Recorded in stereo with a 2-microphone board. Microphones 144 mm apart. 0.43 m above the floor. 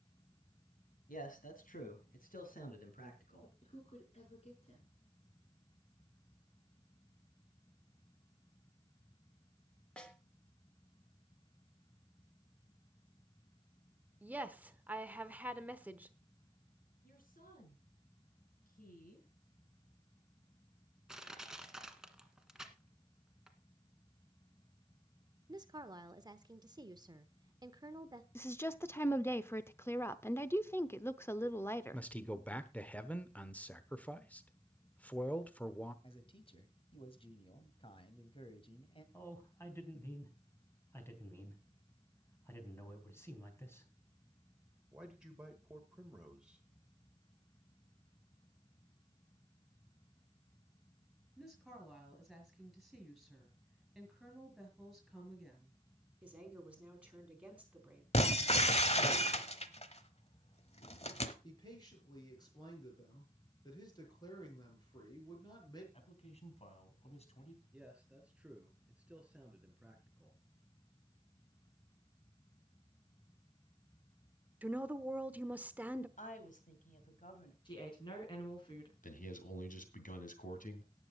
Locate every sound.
1.1 s a man speaking: 70° left (ahead or behind), 3 m; by 3.5 s 80° left, 5.5 m
3.4 s a man speaking: 45° left (ahead or behind), 6.5 m
10.0 s a snare drum: 5° left (ahead or behind), 2 m
14.2 s a woman speaking: 10° right (ahead or behind), 1.1 m
17.0 s a woman speaking: 80° left, 5 m
21.1 s crushing: 5° right (ahead or behind), 1.4 m
25.5 s a woman speaking: 30° right (ahead or behind), 1.0 m
28.4 s a woman speaking: 20° left (ahead or behind), 0.7 m
31.9 s a man speaking: 10° left (ahead or behind), 1.0 m
36.0 s a man speaking: 40° left (ahead or behind), 2 m
39.1 s a man speaking: 20° left (ahead or behind), 3.5 m
44.9 s a man speaking: 5° right (ahead or behind), 1.5 m
51.4 s a woman speaking: centre (ahead or behind), 6.5 m
56.2 s a woman speaking: 10° right (ahead or behind), 4.5 m
58.1 s breaking glass: 50° left (ahead or behind), 1.0 m
61.4 s a man speaking: 30° left (ahead or behind), 6.5 m
65.9 s a man speaking: 45° left (ahead or behind), 4 m
67.7 s a man speaking: 5° right (ahead or behind), 5 m
74.6 s a woman speaking: 10° right (ahead or behind), 1.0 m
76.2 s a woman speaking: 65° left (ahead or behind), 3 m
77.7 s a woman speaking: 35° left (ahead or behind), 5 m
79.0 s a man speaking: 70° left (ahead or behind), 2.5 m